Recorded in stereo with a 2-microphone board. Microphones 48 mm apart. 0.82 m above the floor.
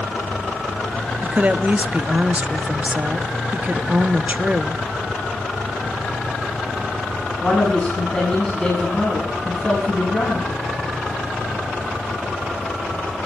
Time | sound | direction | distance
1.2 | a woman speaking | 30° right (ahead or behind) | 1.0 m
7.4 | a woman speaking | 15° left (ahead or behind) | 7.5 m